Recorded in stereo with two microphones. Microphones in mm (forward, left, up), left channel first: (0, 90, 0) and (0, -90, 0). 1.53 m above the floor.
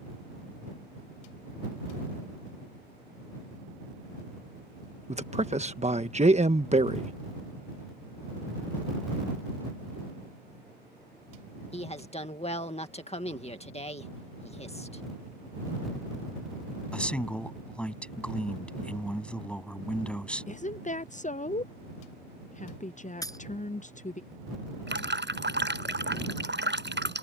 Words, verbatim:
With a preface by J M Barrie. He has done well not to come in here today, he hissed. A single light gleamed in one of the lower windows. Isn't that so? Happy Jack turned to the...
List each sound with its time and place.
5.1 s a man speaking: 40° right (ahead or behind)
11.7 s a woman speaking: 35° left (ahead or behind)
16.9 s a man speaking: 5° left (ahead or behind)
20.5 s a woman speaking: 45° left (ahead or behind)
23.2 s a dropped coin: 20° left (ahead or behind)
24.9 s dripping: 80° right